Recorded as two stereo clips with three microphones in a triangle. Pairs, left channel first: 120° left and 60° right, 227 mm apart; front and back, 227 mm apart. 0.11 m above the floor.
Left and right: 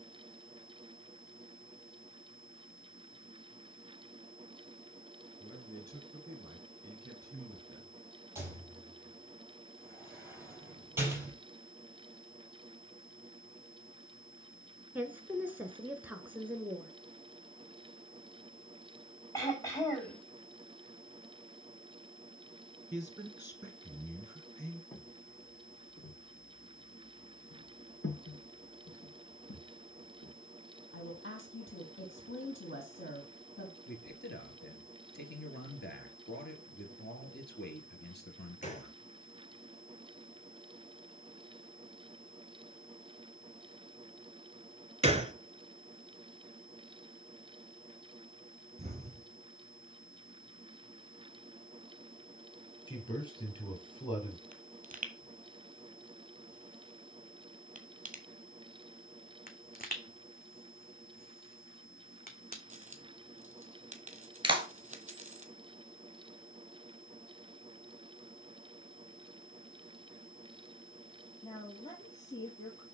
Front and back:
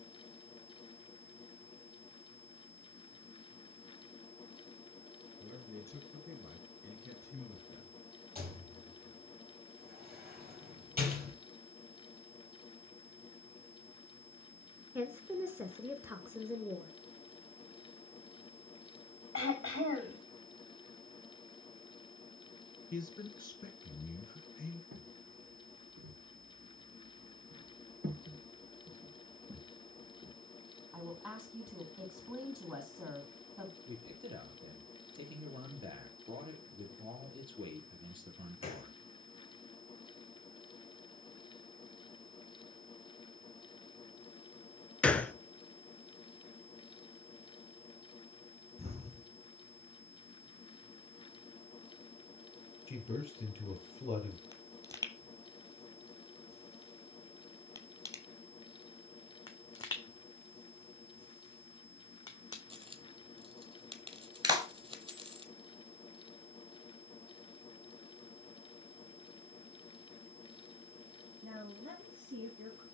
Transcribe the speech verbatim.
Whoever took what they liked and kept him with them. Hence the necessity of toxins in war. He has been expecting you for ages. I will ask you to explain to us, sir. The... We picked it up and, taking a run back, brought it with all its weight against the front door. She burst into a flood of Now let me see if you're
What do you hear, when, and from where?
5.4 s a man speaking: 110° right, 1.8 m
8.3 s a rattle: 140° right, 3.5 m
14.9 s a woman speaking: 125° right, 1.1 m
19.3 s throat clearing: 165° right, 4 m
22.9 s a man speaking: 10° right, 1.4 m
24.9 s footsteps: 160° right, 2.5 m; by 30.3 s 105° left, 2.5 m
30.9 s a woman speaking: 95° left, 3.5 m
33.9 s a man speaking: 120° left, 2 m
38.6 s a gunshot: 60° left, 1.5 m
45.0 s a gunshot: 80° right, 0.7 m
48.8 s an explosion: 120° right, 2 m
52.9 s a man speaking: 55° left, 3 m
54.5 s a pop: 110° right, 1.0 m
59.5 s a pop: 70° left, 1.3 m
62.7 s a dropped coin: 115° right, 1.0 m
64.4 s a clap: 115° right, 1.5 m
71.4 s a woman speaking: 170° right, 3 m